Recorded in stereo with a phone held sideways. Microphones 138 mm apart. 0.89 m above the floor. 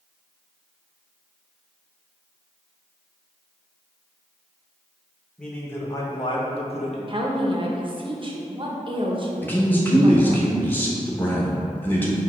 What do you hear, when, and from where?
5.4 s a man speaking: 5° left (ahead or behind), 0.8 m; by 7.0 s 50° left (ahead or behind), 0.8 m
7.1 s a woman speaking: 40° right (ahead or behind), 0.5 m
9.4 s a man speaking: 15° left (ahead or behind), 0.8 m